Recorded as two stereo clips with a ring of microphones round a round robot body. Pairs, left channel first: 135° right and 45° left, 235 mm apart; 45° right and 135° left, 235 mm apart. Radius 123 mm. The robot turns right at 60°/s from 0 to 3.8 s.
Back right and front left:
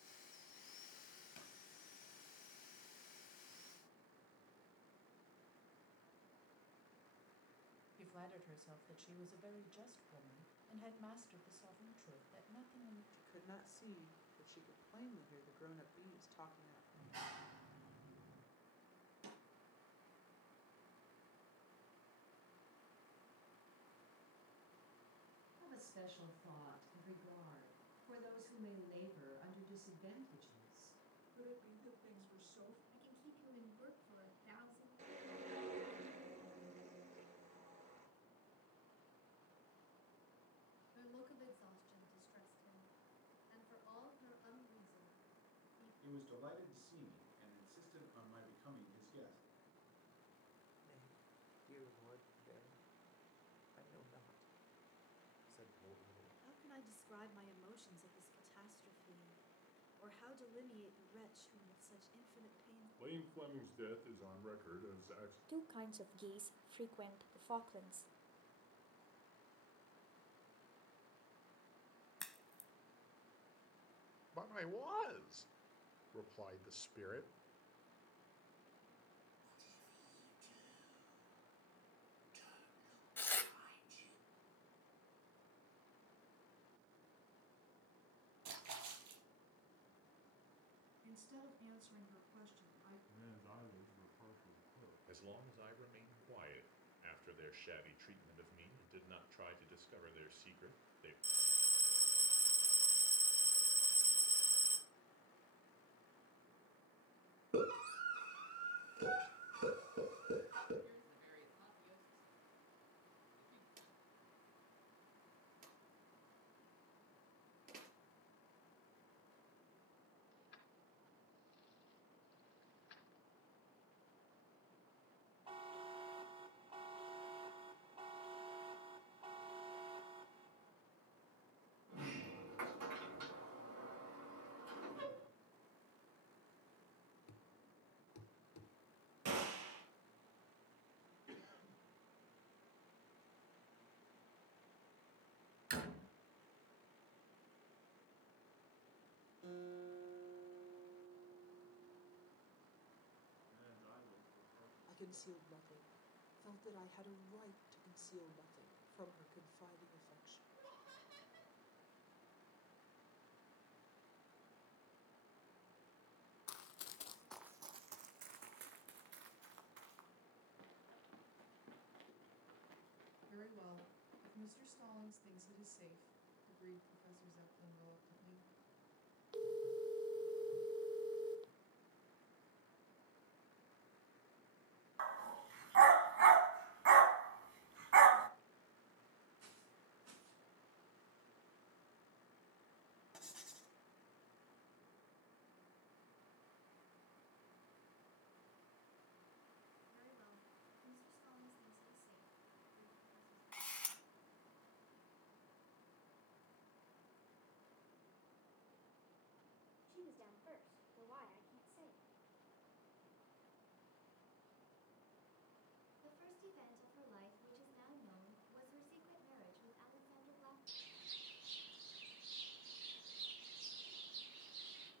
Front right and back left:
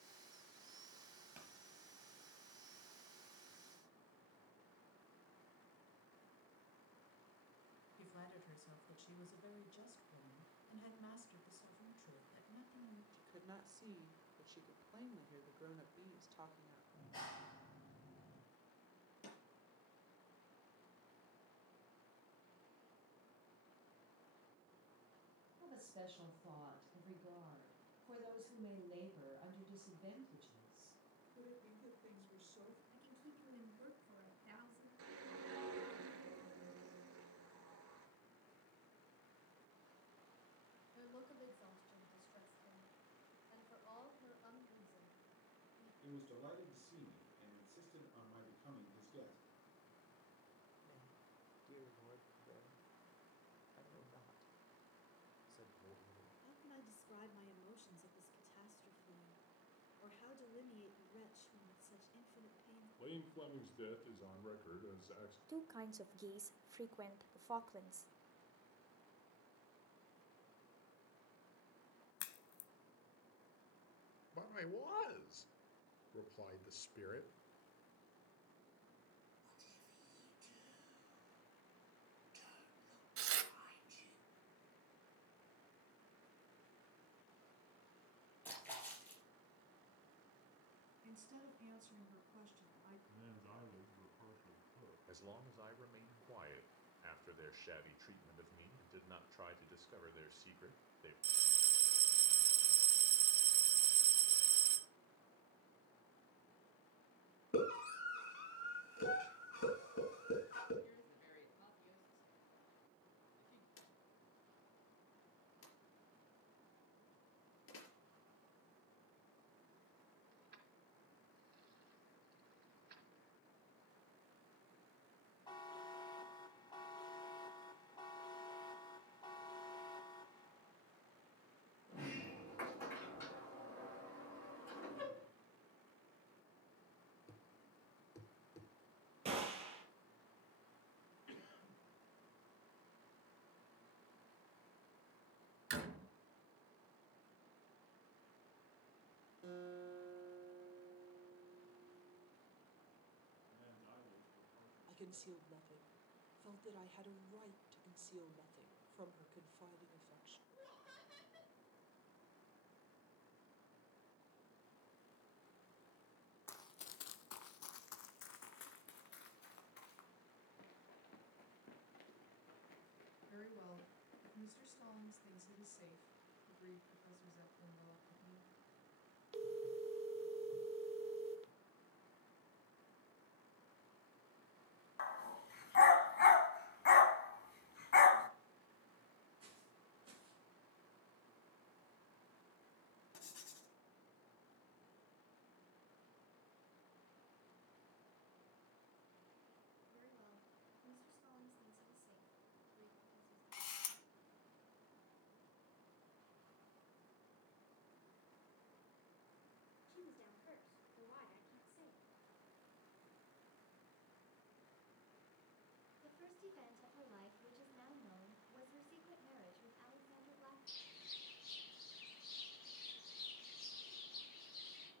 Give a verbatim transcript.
He flattered herself that she was a very just woman, and had mastered the sovereign truth that nothing in... She could not see, but she could plainly hear the grown-up bees talking up. Have a special thought of regard for those who may labor under disadvantages. Could it be that things were so... I can keep you in work for a thousand... Her look of exhaustion distressed him, and for all her unreason, he was delighted to see me and insisted on my becoming his guest. Nay, dear Lord, then, I know not, said poor Lord. How can I describe my emotions at this catastrophe, or how delineate the wretch whom with such infinite pain? William Fleming's death is on record as accident. Two kinds of geese frequent the Falklands. But I was, replied the spirit. Instead of answering her question, I... Men's eyelids were partially closed. As long as I remained quiet, after their shabby treatment of me, and did not try to discover their secret, they... I concealed nothing, felt that I had a right to conceal nothing from her confiding affection. Very well. If Mister Stallings thinks it is safe, agreed Professor Zeppelin reluctantly. She was down first, for why I can't say. The first event of her life, which is now known, was her secret marriage with Alexander Blackwood.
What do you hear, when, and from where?
1.4 s a pop: 140° right, 5.5 m; by 1.5 s 135° right, 5.5 m
8.0 s a woman speaking: 40° right, 1.8 m
13.1 s a woman speaking: 175° left, 1.5 m
16.9 s a clap: 25° left, 7.5 m
19.2 s a snare drum: 15° left, 6 m
25.6 s a woman speaking: 70° left, 2.5 m
31.3 s a woman speaking: 70° left, 5.5 m
32.9 s a woman speaking: 80° left, 5 m
35.0 s a whoosh: 105° left, 1.6 m
40.9 s a woman speaking: 110° right, 3 m
46.0 s a man speaking: 70° left, 6 m
50.9 s a man speaking: 80° right, 1.3 m
56.4 s a woman speaking: 45° right, 1.0 m
63.0 s a man speaking: 20° right, 1.5 m
65.5 s a woman speaking: 80° left, 0.8 m
72.2 s a crack: 45° right, 0.6 m
74.3 s a man speaking: 50° right, 1.0 m
79.4 s whispering: 60° left, 7 m
83.2 s tearing paper: 145° left, 1.5 m
88.5 s a splash: 35° left, 5 m
91.0 s a woman speaking: 80° left, 4 m
93.1 s a man speaking: 125° left, 3.5 m
95.1 s a man speaking: 70° left, 1.3 m
101.2 s a bell: 120° left, 0.9 m
107.5 s a scream: 5° left, 4.5 m
110.8 s a woman speaking: 15° left, 5.5 m
113.8 s a drawer: 10° right, 4 m
120.3 s keys jangling: straight behind, 3 m
125.5 s a buzzer: 5° left, 1.1 m
131.9 s a sliding door: 35° left, 9.5 m
137.3 s a thud: 125° right, 1.6 m
139.2 s a gunshot: 70° left, 2.5 m
141.3 s a cough: 30° right, 4 m
145.7 s a door slam: 95° left, 4 m
149.4 s a guitar: 85° left, 3 m
153.5 s a man speaking: 75° left, 4.5 m
154.9 s a woman speaking: 170° left, 1.2 m
160.5 s laughter: 50° left, 5.5 m
166.5 s running footsteps: 125° right, 0.6 m; by 174.3 s 10° left, 5.5 m
173.3 s a woman speaking: 5° right, 2.5 m
179.3 s a phone ringing: 100° left, 0.8 m
185.0 s a dog barking: 5° left, 1.1 m
189.4 s footsteps: 65° left, 5 m
193.1 s writing: 40° right, 3 m
199.9 s a woman speaking: 65° left, 5.5 m
203.5 s a camera shutter: 50° right, 2 m
209.9 s a woman speaking: 30° right, 1.4 m
216.0 s a woman speaking: 50° left, 4.5 m
220.7 s a bird: 5° left, 4.5 m